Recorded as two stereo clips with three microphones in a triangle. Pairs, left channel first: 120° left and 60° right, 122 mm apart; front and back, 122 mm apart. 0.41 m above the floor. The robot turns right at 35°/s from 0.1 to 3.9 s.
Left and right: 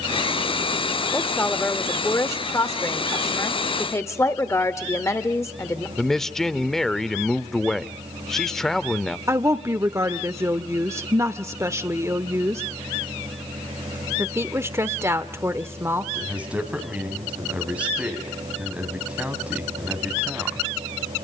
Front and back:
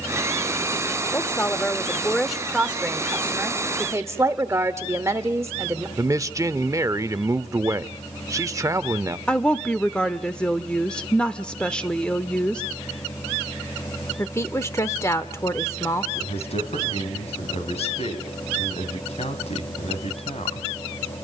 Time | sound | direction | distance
1.1 | a woman speaking | 55° left | 1.4 m
6.0 | a man speaking | 155° right | 0.9 m
9.3 | a woman speaking | 70° right | 0.9 m
14.2 | a woman speaking | 25° right | 1.0 m
16.1 | a man speaking | 20° left | 3 m